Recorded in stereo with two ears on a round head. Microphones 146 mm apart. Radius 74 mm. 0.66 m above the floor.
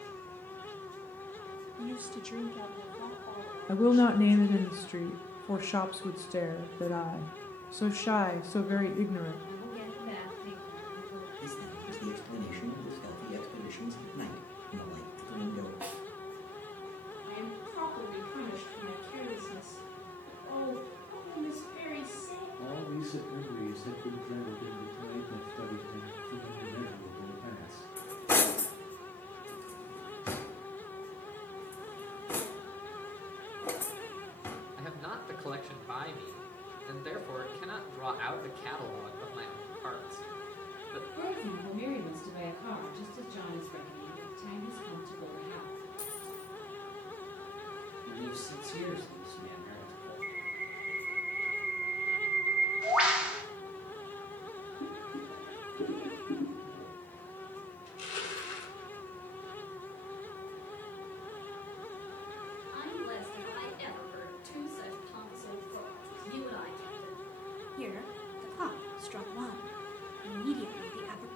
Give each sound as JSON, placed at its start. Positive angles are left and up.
{"t": 1.8, "sound": "a woman speaking", "side_deg": -20, "distance_m": 0.8}
{"t": 3.7, "sound": "a woman speaking", "side_deg": 20, "distance_m": 0.5}
{"t": 9.5, "sound": "a woman speaking", "side_deg": 55, "distance_m": 2.5}
{"t": 11.4, "sound": "a man speaking", "side_deg": 60, "distance_m": 2.5}
{"t": 15.8, "sound": "a snare drum", "side_deg": -10, "distance_m": 1.2}
{"t": 17.3, "sound": "a woman speaking", "side_deg": 75, "distance_m": 3.0}
{"t": 22.6, "sound": "a man speaking", "side_deg": 45, "distance_m": 1.3}
{"t": 28.0, "sound": "cutlery clinking", "side_deg": 15, "distance_m": 0.9}
{"t": 34.8, "sound": "a man speaking", "side_deg": -5, "distance_m": 1.3}
{"t": 41.2, "sound": "a woman speaking", "side_deg": 55, "distance_m": 5.5}
{"t": 46.0, "sound": "a dropped coin", "side_deg": 30, "distance_m": 4.0}
{"t": 48.0, "sound": "a man speaking", "side_deg": 40, "distance_m": 4.5}
{"t": 50.2, "sound": "a bird", "side_deg": -5, "distance_m": 1.5}
{"t": 54.8, "sound": "boiling", "side_deg": 65, "distance_m": 6.0}
{"t": 57.9, "sound": "crushing", "side_deg": 45, "distance_m": 2.0}
{"t": 62.7, "sound": "a woman speaking", "side_deg": 70, "distance_m": 3.0}
{"t": 67.8, "sound": "a woman speaking", "side_deg": -5, "distance_m": 1.1}